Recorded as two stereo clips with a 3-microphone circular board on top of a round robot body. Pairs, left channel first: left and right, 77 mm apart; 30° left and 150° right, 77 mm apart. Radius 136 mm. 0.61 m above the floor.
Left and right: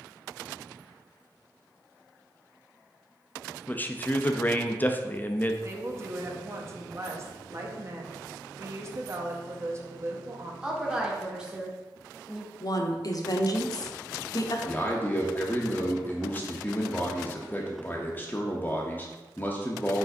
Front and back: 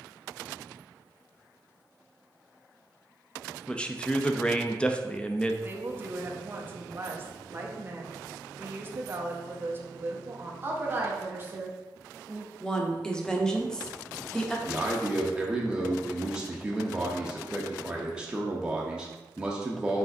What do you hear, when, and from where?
3.7 s a man speaking: 85° left, 0.5 m
5.6 s a woman speaking: 105° right, 1.0 m
10.6 s a woman speaking: 155° right, 1.2 m
12.6 s a woman speaking: 110° left, 0.8 m
14.7 s a man speaking: 140° left, 0.7 m